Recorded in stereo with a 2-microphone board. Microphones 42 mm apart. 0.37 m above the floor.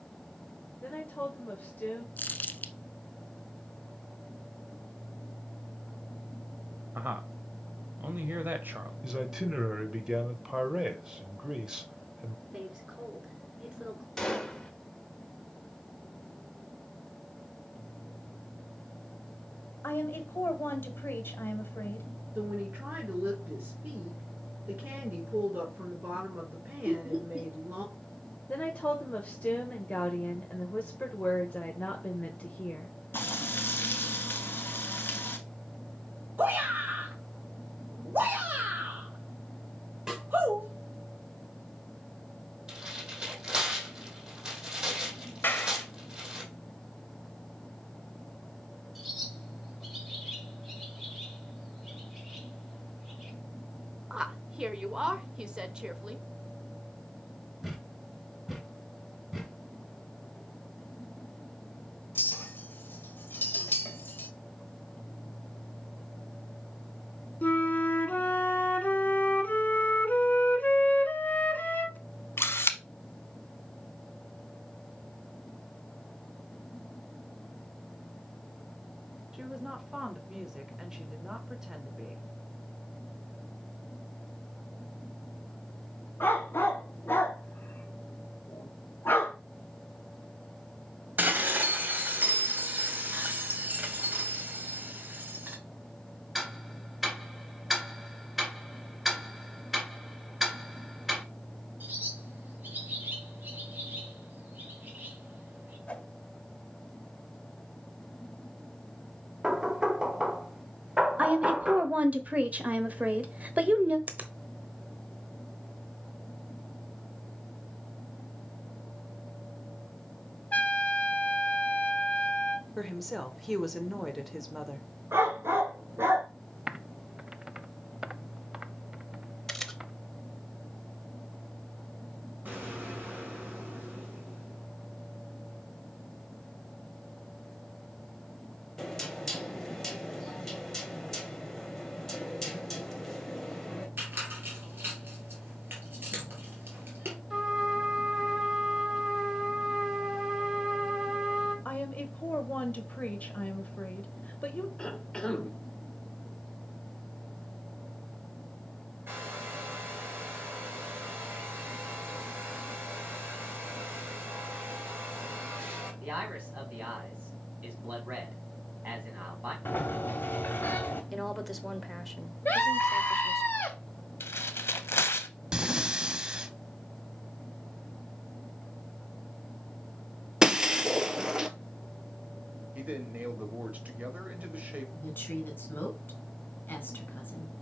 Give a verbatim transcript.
Then I told him of Stu. Aha. Only hear that, Charles. His itinerary began at Piraeus in Greece and... Babe's cold. It's little... I am a poor one to preach, I am afraid. So when he tried to lift his feet, the candy pulled up from the bottom of the pan and made lump. Then I told him of Stum and Gaudian and the whispered words I had not been meant to hear. Here you are, he said cheerfully. She was not fond of music, and she did not pretend to be. To preach, I am afraid, but you know... For himself, he was annoyed at his mother. One to preach, I am afraid, but you... The iris of the eyes is blood red, as in albino. In all but this one passion, isn't selfishness... He then nailed the boards together into the shape... The tree that smoked? Asked her cousin.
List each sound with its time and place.
0.8 s a woman speaking: 35° left (ahead or behind), 1.2 m
2.2 s crumpling: 45° left (ahead or behind), 0.7 m
7.0 s a man speaking: 55° right (ahead or behind), 1.3 m
9.0 s a man speaking: 15° right (ahead or behind), 1.3 m
12.4 s a woman speaking: 25° right (ahead or behind), 3.5 m
14.2 s a gunshot: 15° left (ahead or behind), 1.5 m
19.8 s a woman speaking: 60° left (ahead or behind), 1.6 m
22.4 s a woman speaking: 40° right (ahead or behind), 4 m
26.9 s laughter: 20° right (ahead or behind), 3 m
28.5 s a woman speaking: 30° left (ahead or behind), 1.2 m
33.1 s frying: 55° left (ahead or behind), 1.5 m
36.4 s a shout: 55° right (ahead or behind), 1.3 m
40.1 s a snare drum: 15° right (ahead or behind), 3 m
42.7 s tearing paper: 20° right (ahead or behind), 4 m
45.4 s a clap: 55° left (ahead or behind), 1.1 m
49.0 s a bird: 5° right (ahead or behind), 2.5 m
54.1 s a woman speaking: 20° right (ahead or behind), 0.9 m
57.6 s a thud: 5° right (ahead or behind), 2.5 m
62.1 s a clink: 55° left (ahead or behind), 0.9 m
67.4 s a flute: 45° left (ahead or behind), 1.0 m
72.4 s a camera shutter: 70° left (ahead or behind), 0.9 m
79.3 s a woman speaking: 15° right (ahead or behind), 0.8 m
86.2 s a dog barking: 55° left (ahead or behind), 1.9 m
91.2 s dishes clattering: 45° right (ahead or behind), 1.4 m
96.3 s ticking: 5° right (ahead or behind), 2.5 m
101.8 s a bird: 45° right (ahead or behind), 2.5 m
105.9 s a whoosh: 30° left (ahead or behind), 1.4 m
109.4 s knocking: 20° right (ahead or behind), 0.9 m
111.2 s a woman speaking: 35° right (ahead or behind), 1.1 m
114.1 s a finger snap: 45° right (ahead or behind), 1.0 m
120.5 s a trumpet: 35° left (ahead or behind), 0.9 m
122.8 s a woman speaking: centre (ahead or behind), 1.1 m
125.1 s a dog barking: 80° right, 1.6 m
126.7 s typing on a keyboard: 20° right (ahead or behind), 0.6 m
129.5 s a camera shutter: 10° left (ahead or behind), 0.8 m
132.4 s an explosion: 50° right (ahead or behind), 4 m
138.8 s knocking: 10° left (ahead or behind), 1.7 m
144.0 s a squeak: 50° right (ahead or behind), 3 m
147.3 s a trumpet: 15° right (ahead or behind), 1.6 m
151.7 s a woman speaking: 35° left (ahead or behind), 1.3 m
154.8 s a cough: 20° left (ahead or behind), 0.9 m
159.1 s a hair dryer: 60° right (ahead or behind), 3 m
166.0 s a man speaking: 40° right (ahead or behind), 3.5 m
169.7 s a sliding door: 55° left (ahead or behind), 1.2 m
171.1 s a woman speaking: centre (ahead or behind), 1.0 m
172.4 s a scream: 50° left (ahead or behind), 1.8 m
174.2 s tearing paper: 75° left (ahead or behind), 0.7 m
175.5 s breathing: 25° right (ahead or behind), 0.7 m
180.4 s breaking glass: 15° right (ahead or behind), 0.8 m
182.8 s a man speaking: 40° right (ahead or behind), 1.7 m
185.0 s a woman speaking: 55° left (ahead or behind), 2.5 m